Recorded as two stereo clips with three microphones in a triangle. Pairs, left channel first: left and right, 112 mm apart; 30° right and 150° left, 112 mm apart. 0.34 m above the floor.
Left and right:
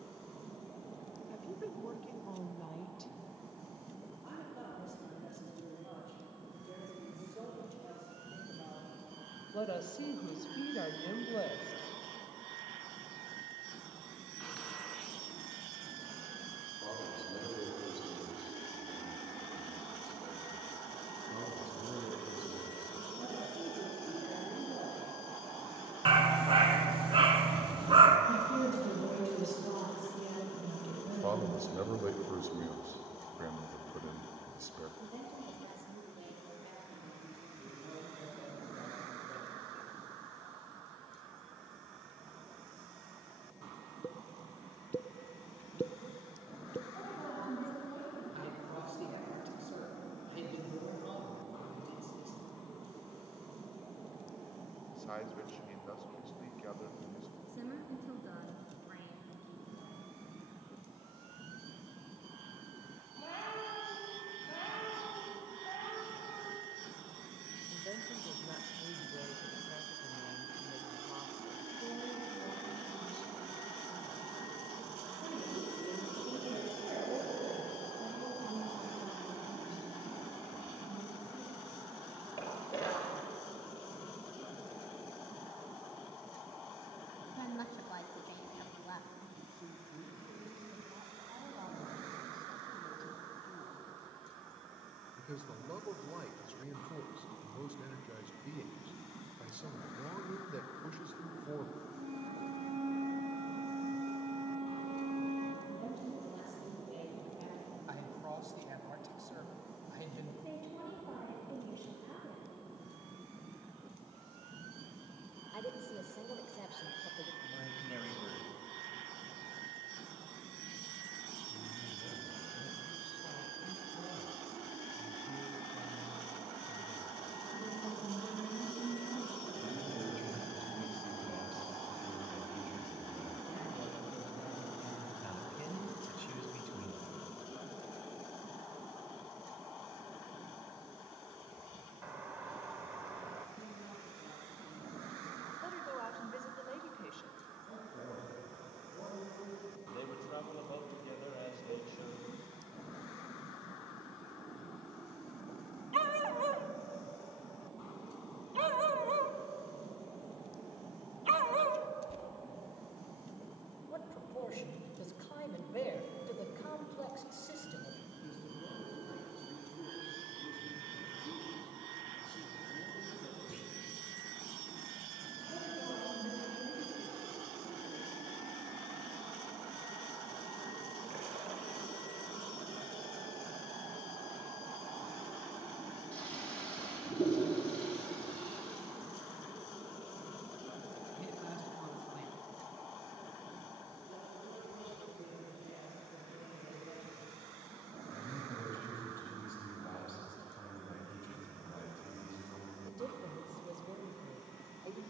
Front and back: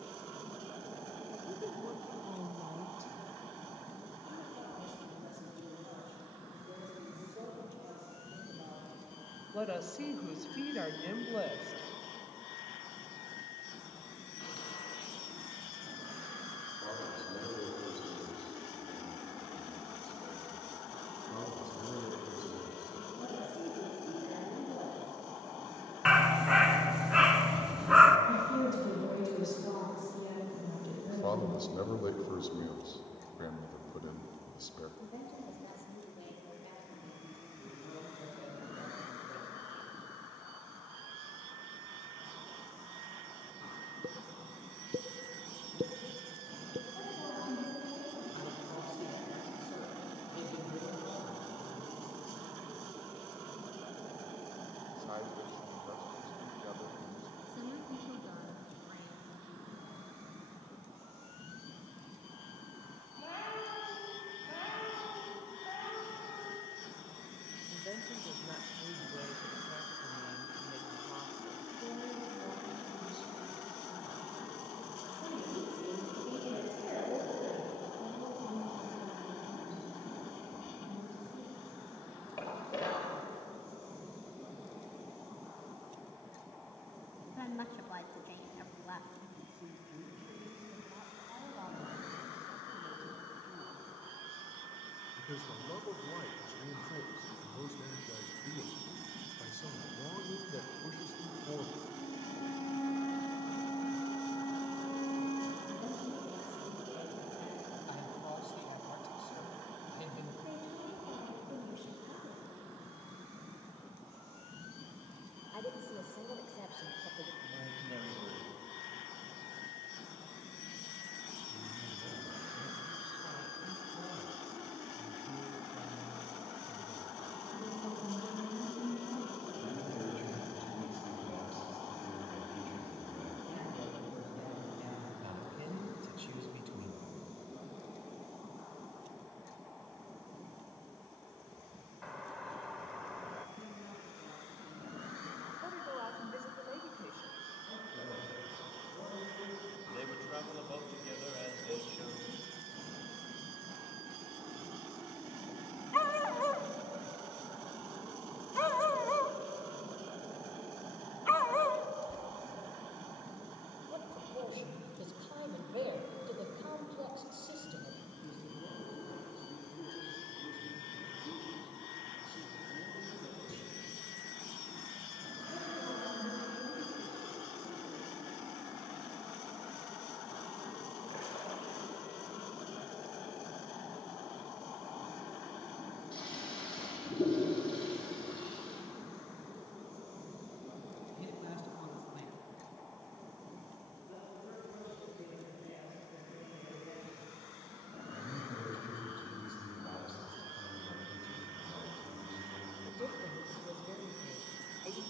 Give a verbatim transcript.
Have you been working all night? I have not finished my lesson until lunch. There has been so much else to think about. Let us see whose feet are nimblest. Robert's never opposes negotiation when he is fair. Roberts never opposes. Let us see whose feet are nimblest. He feared to give way to his thoughts, yet could not get rid of Father them. was never late for his meals, grandmother put in with despair. Inventing his best new way to get back at him. He did not get back at Doctor McCoy. What caused you disappointment? I have crossed the Arctic Circle. I have been more honored than I did succeed. Besides which, he industriously gathered the newspaper. Simmer until done, drain and keep warm. Invention does not smooth the way for the practical man and make him prosper. Boy was walking through the streets thinking, Spring seems to be in a terrible hurry. All the beautiful flowers are dying, and the seeds I'm much obliged to Jane for helping left. See fruit trees, but not pomegranates, commented the fool. Because the love of light is reinforced in the most energized beings by some longing that pushes them forward. Inventing his best new way to get back at him. I have crossed the Antarctic Circle. I have been... Page twenty-five in your Chicago. I didn't see a single exception except for the... My canary bird. You are but the salty fly until I met you. They are very much. One urgent tweaks the absence of word and enters the thread. Daniel was down and... Not a pin to choose between them. I'm much obliged to Jane for helping left. Better go out and visit the lady patient. What errand? What occasion? They would travel about together as they chose. What proportion does Kaiman bear to the complex system of... As the love of light is reinforced in the most energized beings by some longing that... Better go out and visit the lady patient, said Jane. Hit at last upon his lamp. Does the third person appear in the cast as Daniel imagined? I know but urgent tweaks the absence of time by entering the thread. It is so... The difference was very great. Eighty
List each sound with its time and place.
1.3 s a woman speaking: 170° left, 1.2 m
4.2 s a woman speaking: 155° right, 8.5 m
9.5 s a woman speaking: 65° left, 1.3 m
14.4 s a gunshot: 5° left, 1.6 m
16.7 s a man speaking: straight ahead, 9 m
21.2 s a man speaking: 85° right, 3 m
23.2 s a woman speaking: 30° right, 5 m
26.1 s a dog barking: 125° right, 1.8 m
28.3 s a woman speaking: 85° right, 9 m
31.1 s a man speaking: 40° right, 1.3 m
35.0 s a woman speaking: 60° right, 5 m
37.6 s a man speaking: 10° right, 8 m
44.0 s a pop: 160° left, 0.5 m
46.9 s a woman speaking: 20° left, 9 m
48.3 s a man speaking: 65° right, 5 m
54.9 s a man speaking: 175° left, 1.6 m
57.5 s a woman speaking: 155° right, 3.5 m
63.1 s a cat meowing: 30° left, 5 m
67.7 s a woman speaking: 105° right, 1.0 m
71.8 s a woman speaking: 10° left, 5.5 m
75.0 s a woman speaking: 105° right, 8.5 m
78.0 s a woman speaking: 55° right, 9.5 m
82.4 s dishes clattering: 25° left, 4.5 m
87.4 s a woman speaking: 35° left, 1.7 m
89.2 s a woman speaking: 130° right, 3 m
95.2 s a man speaking: 35° right, 1.3 m
101.9 s a flute: 75° right, 4 m
105.7 s a woman speaking: 100° right, 8.5 m
107.9 s a man speaking: 35° right, 2 m
110.4 s a woman speaking: 150° right, 6.5 m
115.5 s a woman speaking: 10° left, 1.4 m
117.4 s a man speaking: 175° right, 1.6 m
121.5 s a man speaking: 70° left, 2 m
127.5 s a woman speaking: 15° left, 5 m
129.5 s a man speaking: straight ahead, 10 m
133.5 s a man speaking: 20° right, 10 m
135.2 s a man speaking: 165° left, 2 m
142.0 s a doorbell: 115° right, 1.2 m
143.6 s a woman speaking: 30° left, 6 m
145.6 s a woman speaking: 170° left, 1.2 m
147.6 s a man speaking: 50° right, 6 m
149.9 s a man speaking: 55° left, 1.8 m
151.7 s a cowbell: 145° right, 0.6 m
155.9 s a dog barking: 100° right, 0.7 m
162.0 s tearing paper: 80° right, 1.2 m
163.9 s a man speaking: 150° left, 1.8 m
168.1 s a man speaking: 10° left, 6 m
173.5 s a clunk: 170° right, 3.5 m
175.5 s a woman speaking: 15° left, 7 m
181.1 s a splash: 75° right, 6.5 m
186.1 s a toilet flushing: 15° left, 6.5 m
191.1 s a man speaking: 10° right, 3 m
194.1 s a man speaking: 95° right, 6 m
198.1 s a man speaking: 20° left, 8.5 m
202.8 s a woman speaking: 105° right, 1.9 m